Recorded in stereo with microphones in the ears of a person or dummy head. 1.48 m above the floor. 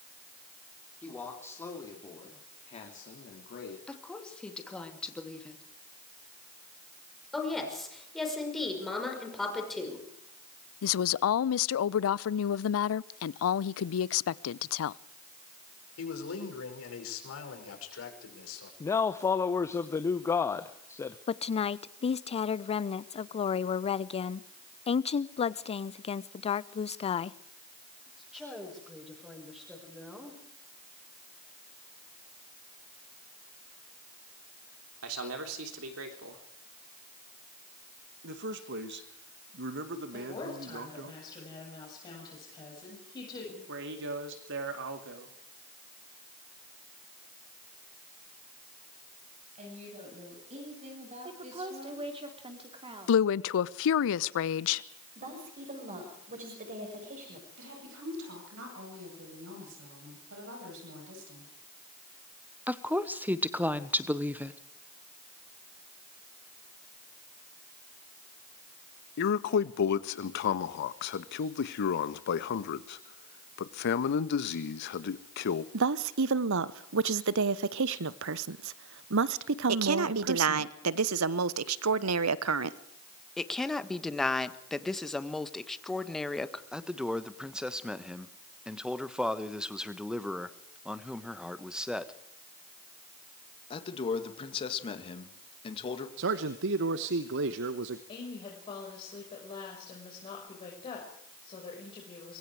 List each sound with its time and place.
1.0 s a man speaking: 10° left (ahead or behind), 3.5 m; by 3.8 s 60° left (ahead or behind), 3 m
3.9 s a woman speaking: 5° left (ahead or behind), 3 m
7.3 s a woman speaking: centre (ahead or behind), 5.5 m
10.8 s a woman speaking: 85° left, 0.7 m
16.0 s a man speaking: 80° left, 6 m
18.8 s a man speaking: 15° left (ahead or behind), 0.7 m
21.3 s a woman speaking: 35° left (ahead or behind), 0.7 m
28.1 s a woman speaking: centre (ahead or behind), 5 m
35.0 s a man speaking: 75° right (ahead or behind), 3 m
38.2 s a man speaking: 55° right (ahead or behind), 2 m
40.1 s a woman speaking: 20° left (ahead or behind), 7.5 m
43.7 s a man speaking: 60° right (ahead or behind), 2.5 m
49.5 s a woman speaking: 40° right (ahead or behind), 8 m
51.2 s a woman speaking: 25° right (ahead or behind), 3 m
53.1 s a woman speaking: 75° left (ahead or behind), 0.8 m
55.1 s a woman speaking: 40° right (ahead or behind), 6.5 m
57.6 s a woman speaking: 75° right (ahead or behind), 9.5 m
62.7 s a woman speaking: 5° right (ahead or behind), 1.1 m
69.2 s a man speaking: 65° left (ahead or behind), 1.3 m
75.7 s a woman speaking: 65° right (ahead or behind), 0.8 m
79.7 s a woman speaking: 85° right, 0.9 m
83.4 s a woman speaking: centre (ahead or behind), 1.2 m
86.7 s a man speaking: centre (ahead or behind), 1.2 m
93.7 s a man speaking: 30° left (ahead or behind), 2.5 m
96.2 s a man speaking: 70° right (ahead or behind), 1.0 m
98.1 s a woman speaking: 30° left (ahead or behind), 5.5 m